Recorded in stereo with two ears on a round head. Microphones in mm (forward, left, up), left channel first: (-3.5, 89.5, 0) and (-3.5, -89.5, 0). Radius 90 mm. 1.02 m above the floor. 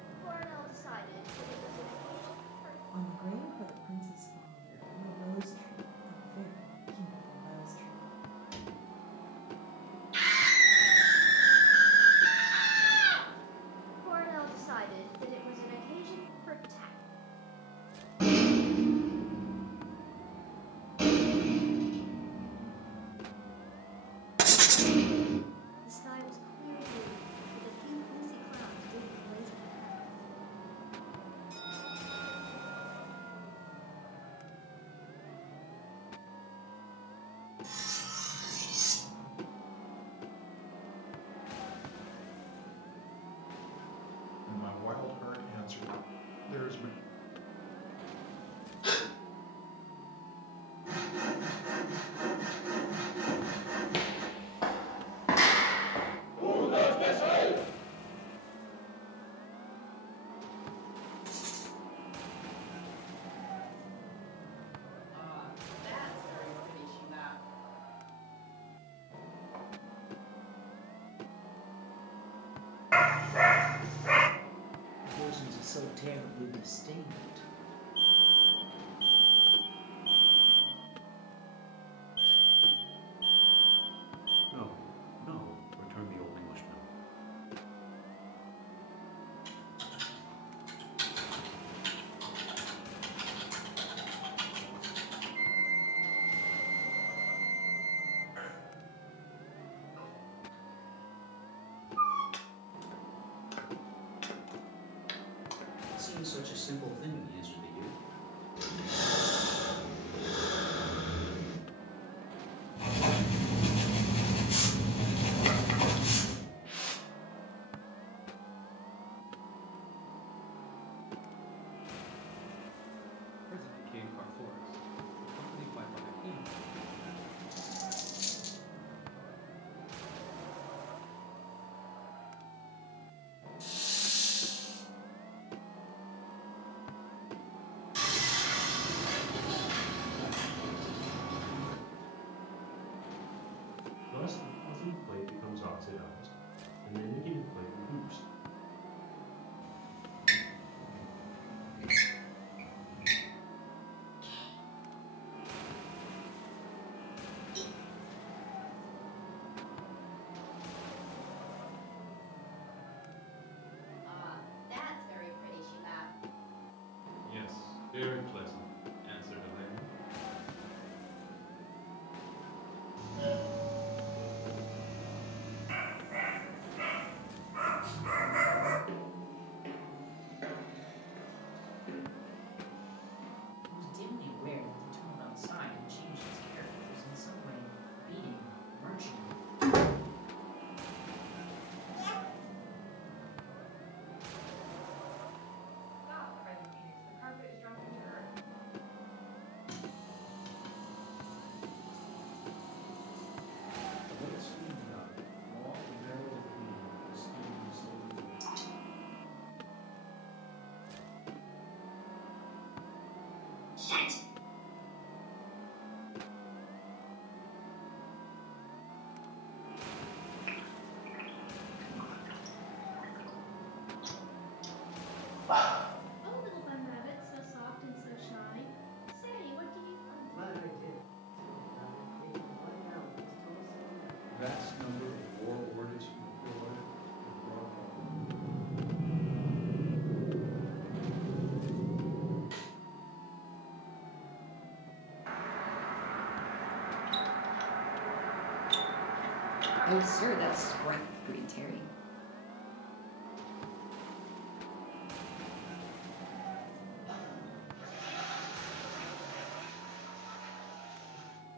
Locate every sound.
0.2 s a woman speaking: 10° left (ahead or behind), 1.3 m
2.9 s a woman speaking: 20° right (ahead or behind), 0.8 m
8.5 s a cupboard door: 5° right (ahead or behind), 1.7 m
10.1 s a scream: 55° right (ahead or behind), 2.5 m
14.1 s a woman speaking: 60° right (ahead or behind), 0.6 m
18.2 s a rattle: 15° right (ahead or behind), 2.5 m
24.4 s writing: 60° right (ahead or behind), 0.6 m
25.9 s a woman speaking: 70° right (ahead or behind), 1.1 m
31.5 s a bell: 30° right (ahead or behind), 4 m
37.6 s cutlery clinking: 15° right (ahead or behind), 0.7 m
44.5 s a man speaking: 70° left (ahead or behind), 1.4 m
45.9 s a thud: 25° right (ahead or behind), 3.5 m
48.8 s a gasp: 25° left (ahead or behind), 0.9 m
50.9 s sawing: 10° right (ahead or behind), 1.4 m
53.3 s footsteps: 30° left (ahead or behind), 1.2 m; by 56.2 s 10° left (ahead or behind), 2 m
56.4 s a shout: 30° left (ahead or behind), 0.8 m
61.2 s writing: 75° right (ahead or behind), 2 m
65.1 s a woman speaking: 85° right, 2.5 m
69.5 s a thud: 20° right (ahead or behind), 2.5 m
72.9 s a dog barking: 5° left (ahead or behind), 0.6 m
75.0 s a woman speaking: 50° right (ahead or behind), 0.7 m
78.0 s a fire alarm: 15° left (ahead or behind), 1.4 m
84.5 s a man speaking: 80° right, 1.0 m
89.5 s typing on a keyboard: 20° right (ahead or behind), 4 m
95.3 s a flute: 20° right (ahead or behind), 0.7 m
98.3 s a baby crying: 60° right (ahead or behind), 3.5 m
102.3 s chopping: 35° left (ahead or behind), 0.7 m
105.9 s a man speaking: 25° right (ahead or behind), 3 m
108.6 s breathing: 65° left (ahead or behind), 1.9 m
112.8 s writing: 30° left (ahead or behind), 1.7 m
116.7 s a whoosh: 5° left (ahead or behind), 1.3 m
123.5 s a man speaking: 5° left (ahead or behind), 0.9 m
127.5 s a dropped coin: 50° left (ahead or behind), 1.0 m
133.6 s a hiss: 35° left (ahead or behind), 1.6 m
137.9 s sawing: 30° right (ahead or behind), 3 m
144.1 s a man speaking: 85° right, 3 m
149.6 s a squeak: 45° right (ahead or behind), 2 m
154.2 s whispering: 10° left (ahead or behind), 1.8 m
157.6 s a cowbell: 30° right (ahead or behind), 4 m
164.0 s a woman speaking: 65° right (ahead or behind), 4 m
167.3 s a man speaking: 30° right (ahead or behind), 3.5 m
173.0 s a doorbell: 50° right (ahead or behind), 1.1 m
175.7 s a dog barking: 50° right (ahead or behind), 3.5 m
178.9 s footsteps: 45° right (ahead or behind), 1.8 m; by 183.4 s 55° left (ahead or behind), 2.0 m
183.7 s a man speaking: 65° right (ahead or behind), 3 m
189.6 s a door slam: 20° right (ahead or behind), 1.6 m
191.9 s a child speaking: 35° left (ahead or behind), 1.0 m
196.1 s a woman speaking: 55° right (ahead or behind), 4 m
199.7 s a running tap: 60° left (ahead or behind), 1.3 m
204.1 s a man speaking: 15° right (ahead or behind), 1.4 m
208.4 s dripping: 75° right (ahead or behind), 3 m
213.8 s a shout: 55° right (ahead or behind), 4 m
220.5 s a gasp: 20° right (ahead or behind), 1.8 m
226.2 s a woman speaking: 60° left (ahead or behind), 1.1 m
230.1 s a man speaking: 80° right, 3.5 m
234.3 s a man speaking: 50° right (ahead or behind), 1.8 m
238.0 s breathing: 5° left (ahead or behind), 1.3 m
242.5 s a snare drum: 80° right, 3.5 m
245.3 s a doorbell: 50° right (ahead or behind), 0.9 m
249.9 s a woman speaking: 30° left (ahead or behind), 0.9 m
257.1 s a toilet flushing: 25° right (ahead or behind), 3 m